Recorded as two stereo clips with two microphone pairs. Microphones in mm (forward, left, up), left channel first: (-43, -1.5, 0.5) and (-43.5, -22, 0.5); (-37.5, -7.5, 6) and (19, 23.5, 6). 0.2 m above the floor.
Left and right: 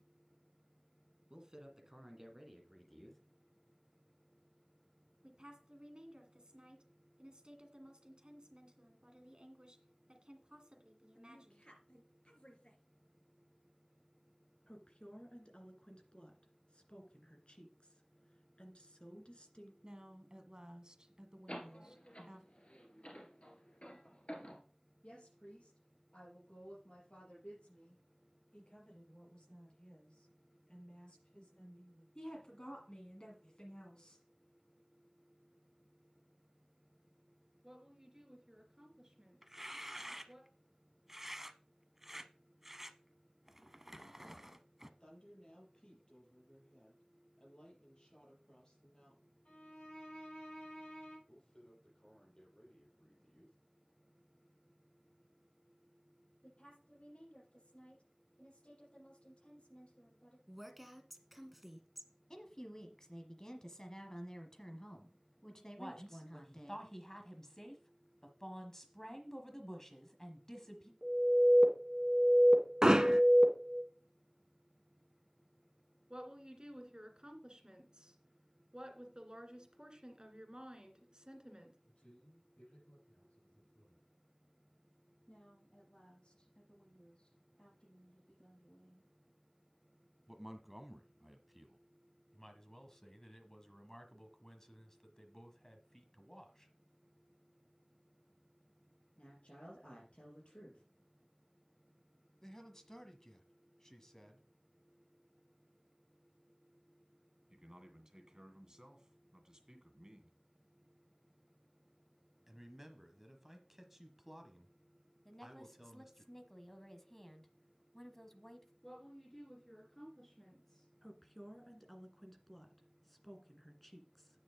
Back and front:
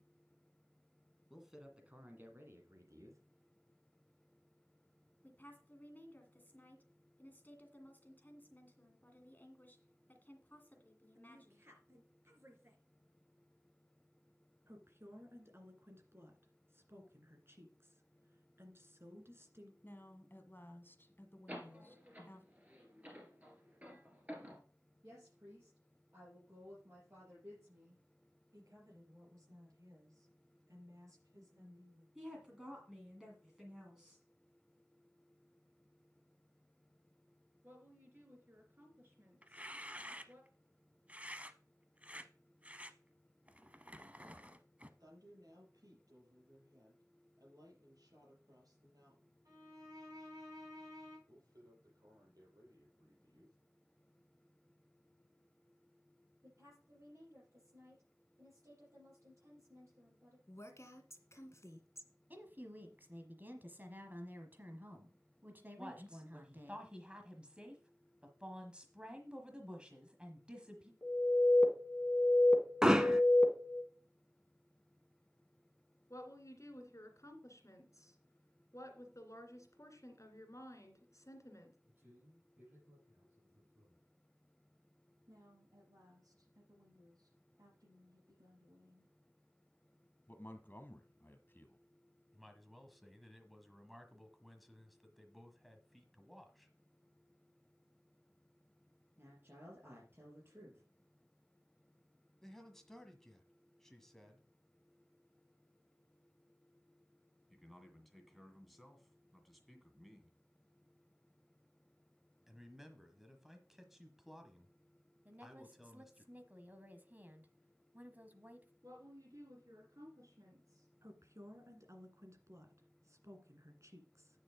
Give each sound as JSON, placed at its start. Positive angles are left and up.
{"t": 1.3, "sound": "a man speaking", "azimuth_deg": -60, "distance_m": 2.0}
{"t": 5.2, "sound": "a woman speaking", "azimuth_deg": -100, "distance_m": 2.5}
{"t": 11.2, "sound": "a woman speaking", "azimuth_deg": 75, "distance_m": 3.0}
{"t": 14.7, "sound": "a woman speaking", "azimuth_deg": 75, "distance_m": 2.0}
{"t": 19.8, "sound": "a woman speaking", "azimuth_deg": -115, "distance_m": 1.3}
{"t": 21.5, "sound": "a door slam", "azimuth_deg": 95, "distance_m": 2.5}
{"t": 25.0, "sound": "a woman speaking", "azimuth_deg": 75, "distance_m": 5.0}
{"t": 28.5, "sound": "a woman speaking", "azimuth_deg": 55, "distance_m": 5.0}
{"t": 32.1, "sound": "a woman speaking", "azimuth_deg": 105, "distance_m": 2.0}
{"t": 37.6, "sound": "a woman speaking", "azimuth_deg": -20, "distance_m": 3.5}
{"t": 39.4, "sound": "tearing paper", "azimuth_deg": -25, "distance_m": 0.7}
{"t": 45.0, "sound": "a woman speaking", "azimuth_deg": 45, "distance_m": 6.0}
{"t": 49.5, "sound": "a violin", "azimuth_deg": 55, "distance_m": 6.5}
{"t": 51.3, "sound": "a man speaking", "azimuth_deg": 40, "distance_m": 7.0}
{"t": 56.4, "sound": "a woman speaking", "azimuth_deg": 65, "distance_m": 6.0}
{"t": 60.5, "sound": "a woman speaking", "azimuth_deg": 180, "distance_m": 1.7}
{"t": 62.3, "sound": "a woman speaking", "azimuth_deg": 55, "distance_m": 1.2}
{"t": 65.8, "sound": "a woman speaking", "azimuth_deg": 70, "distance_m": 1.2}
{"t": 71.0, "sound": "an alarm", "azimuth_deg": -80, "distance_m": 1.9}
{"t": 72.8, "sound": "hammering", "azimuth_deg": -50, "distance_m": 0.6}
{"t": 76.1, "sound": "a woman speaking", "azimuth_deg": -130, "distance_m": 2.0}
{"t": 81.9, "sound": "a man speaking", "azimuth_deg": 95, "distance_m": 5.0}
{"t": 85.3, "sound": "a woman speaking", "azimuth_deg": 50, "distance_m": 7.0}
{"t": 90.3, "sound": "a man speaking", "azimuth_deg": -165, "distance_m": 1.1}
{"t": 92.3, "sound": "a man speaking", "azimuth_deg": 120, "distance_m": 1.3}
{"t": 99.2, "sound": "a woman speaking", "azimuth_deg": 80, "distance_m": 4.5}
{"t": 102.4, "sound": "a man speaking", "azimuth_deg": 130, "distance_m": 1.5}
{"t": 107.5, "sound": "a man speaking", "azimuth_deg": -60, "distance_m": 2.0}
{"t": 112.5, "sound": "a man speaking", "azimuth_deg": -50, "distance_m": 1.1}
{"t": 115.2, "sound": "a woman speaking", "azimuth_deg": 30, "distance_m": 1.2}
{"t": 118.8, "sound": "a woman speaking", "azimuth_deg": 15, "distance_m": 3.0}
{"t": 121.0, "sound": "a woman speaking", "azimuth_deg": 5, "distance_m": 1.8}